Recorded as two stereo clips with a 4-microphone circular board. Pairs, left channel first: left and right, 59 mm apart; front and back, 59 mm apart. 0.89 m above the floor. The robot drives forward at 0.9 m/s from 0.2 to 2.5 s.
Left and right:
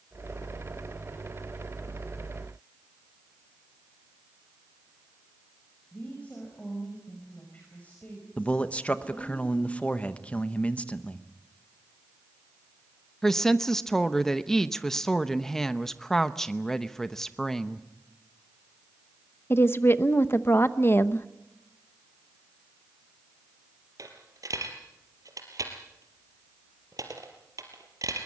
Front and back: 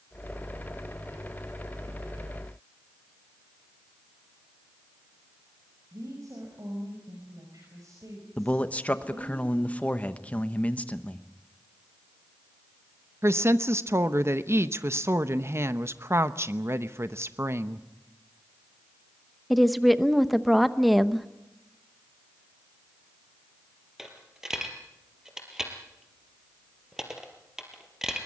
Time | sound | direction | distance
5.9 | a woman speaking | 155° left | 4.5 m
8.4 | a man speaking | 45° left | 1.0 m
13.2 | a woman speaking | 170° left | 0.9 m
19.5 | a woman speaking | 90° left | 0.9 m
24.0 | a dropped coin | 100° right | 3 m